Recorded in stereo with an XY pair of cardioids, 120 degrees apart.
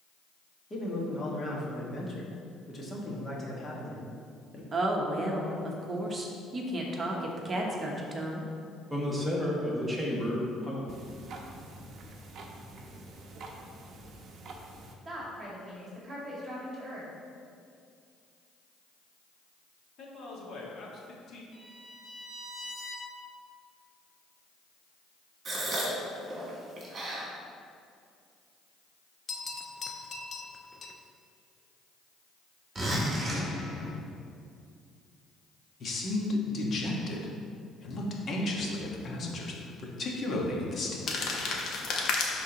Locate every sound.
0.7 s a man speaking: 30° left, 1.6 m
4.7 s a woman speaking: 35° right, 1.0 m
8.9 s a man speaking: 5° right, 1.5 m
10.9 s ticking: 55° right, 0.7 m
15.1 s a woman speaking: 30° right, 2.0 m
20.0 s a man speaking: 55° left, 1.6 m
21.5 s a violin: 45° left, 1.6 m
25.4 s a gasp: 40° right, 2 m
29.3 s a bell: 30° left, 0.7 m
32.8 s a zipper: 20° right, 2.5 m
35.8 s a man speaking: 40° left, 1.3 m
41.1 s crumpling: 60° left, 1.1 m